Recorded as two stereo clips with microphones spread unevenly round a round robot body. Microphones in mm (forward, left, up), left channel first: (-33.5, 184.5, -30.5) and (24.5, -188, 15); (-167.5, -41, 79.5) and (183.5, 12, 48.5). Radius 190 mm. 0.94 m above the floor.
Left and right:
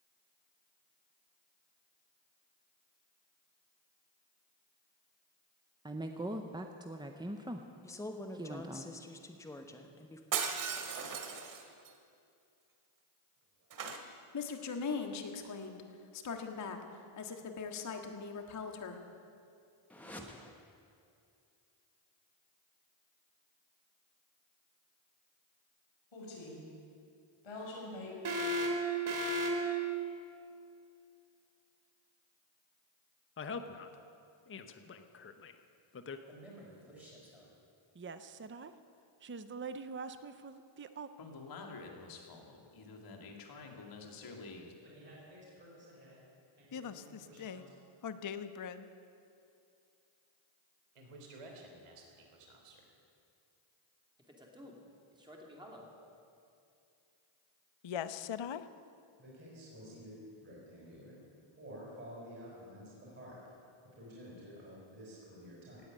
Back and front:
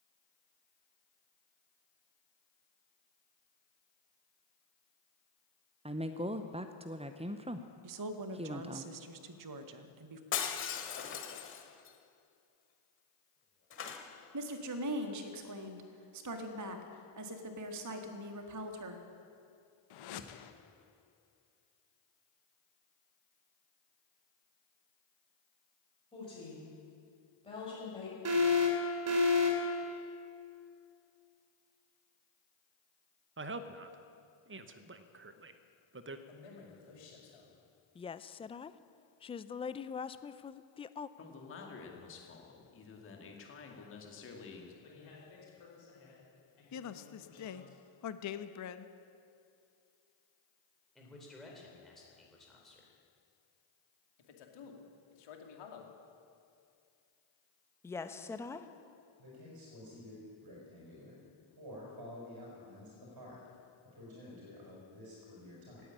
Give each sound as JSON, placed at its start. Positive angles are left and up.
{"t": 5.8, "sound": "a woman speaking", "azimuth_deg": 0, "distance_m": 0.6}
{"t": 7.8, "sound": "a woman speaking", "azimuth_deg": 20, "distance_m": 1.1}
{"t": 10.3, "sound": "breaking glass", "azimuth_deg": -115, "distance_m": 1.5}
{"t": 14.3, "sound": "a woman speaking", "azimuth_deg": 50, "distance_m": 1.5}
{"t": 19.9, "sound": "a whoosh", "azimuth_deg": 180, "distance_m": 1.1}
{"t": 26.1, "sound": "a woman speaking", "azimuth_deg": 115, "distance_m": 6.5}
{"t": 28.2, "sound": "an alarm", "azimuth_deg": -40, "distance_m": 2.5}
{"t": 33.4, "sound": "a woman speaking", "azimuth_deg": 55, "distance_m": 0.9}
{"t": 36.3, "sound": "a man speaking", "azimuth_deg": -170, "distance_m": 4.5}
{"t": 38.0, "sound": "a woman speaking", "azimuth_deg": -105, "distance_m": 0.5}
{"t": 41.2, "sound": "a man speaking", "azimuth_deg": 130, "distance_m": 2.5}
{"t": 44.8, "sound": "a man speaking", "azimuth_deg": -145, "distance_m": 5.0}
{"t": 46.7, "sound": "a man speaking", "azimuth_deg": 140, "distance_m": 0.8}
{"t": 51.0, "sound": "a man speaking", "azimuth_deg": -80, "distance_m": 3.5}
{"t": 54.2, "sound": "a man speaking", "azimuth_deg": -160, "distance_m": 2.5}
{"t": 57.8, "sound": "a woman speaking", "azimuth_deg": 105, "distance_m": 0.8}
{"t": 59.2, "sound": "a man speaking", "azimuth_deg": -20, "distance_m": 5.0}